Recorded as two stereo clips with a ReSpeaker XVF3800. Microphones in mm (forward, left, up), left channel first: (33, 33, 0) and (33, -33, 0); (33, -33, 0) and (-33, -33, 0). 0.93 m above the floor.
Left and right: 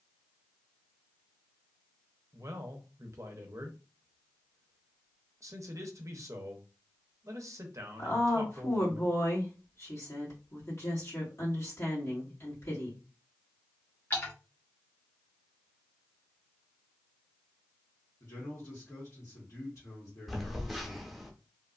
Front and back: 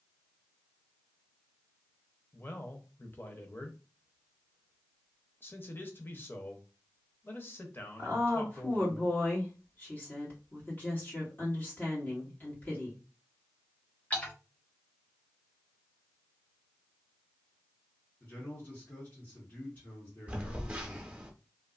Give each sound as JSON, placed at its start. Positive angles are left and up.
{"t": 2.3, "sound": "a man speaking", "azimuth_deg": -55, "distance_m": 0.6}
{"t": 8.0, "sound": "a woman speaking", "azimuth_deg": 55, "distance_m": 1.6}
{"t": 14.1, "sound": "a splash", "azimuth_deg": 55, "distance_m": 0.9}
{"t": 18.2, "sound": "a man speaking", "azimuth_deg": 60, "distance_m": 1.4}
{"t": 20.3, "sound": "a phone buzzing", "azimuth_deg": 180, "distance_m": 0.5}